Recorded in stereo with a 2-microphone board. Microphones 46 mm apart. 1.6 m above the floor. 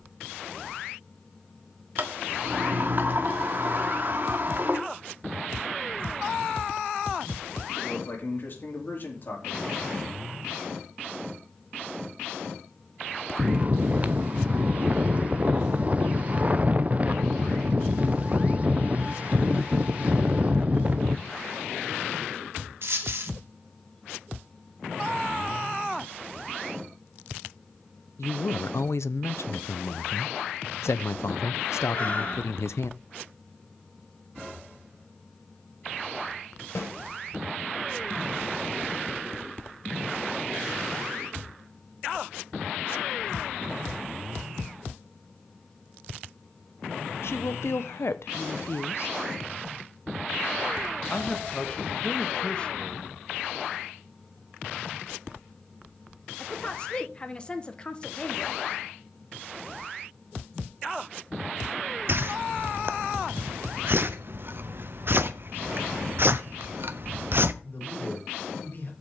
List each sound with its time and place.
2.0 s a sliding door: 45° right (ahead or behind), 1.4 m
7.8 s a man speaking: 50° left (ahead or behind), 4.5 m
13.4 s snoring: 35° right (ahead or behind), 0.7 m
22.8 s a dropped coin: 60° right (ahead or behind), 2 m
28.2 s a man speaking: 70° left (ahead or behind), 0.7 m
31.9 s breathing: 30° left (ahead or behind), 5 m
36.8 s a snare drum: 75° left (ahead or behind), 4 m
47.2 s a woman speaking: 65° left (ahead or behind), 0.9 m
51.1 s a man speaking: 20° left (ahead or behind), 1.6 m
56.4 s a woman speaking: 20° left (ahead or behind), 1.4 m
62.1 s a whoosh: 50° right (ahead or behind), 0.7 m
67.6 s a man speaking: 45° left (ahead or behind), 5 m